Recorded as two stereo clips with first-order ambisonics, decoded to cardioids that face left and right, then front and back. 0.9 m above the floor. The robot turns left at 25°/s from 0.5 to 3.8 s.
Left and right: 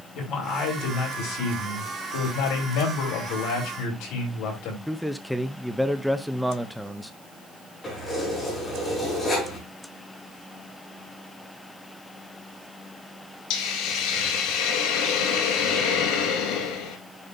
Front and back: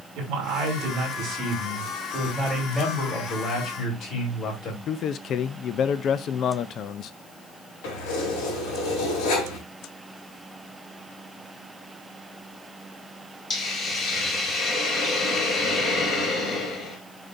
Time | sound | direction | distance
0.1 | a man speaking | 140° left | 4.5 m
4.9 | a man speaking | 5° right | 0.5 m
7.8 | keys jangling | 15° left | 4 m
13.5 | a hiss | 60° left | 2.5 m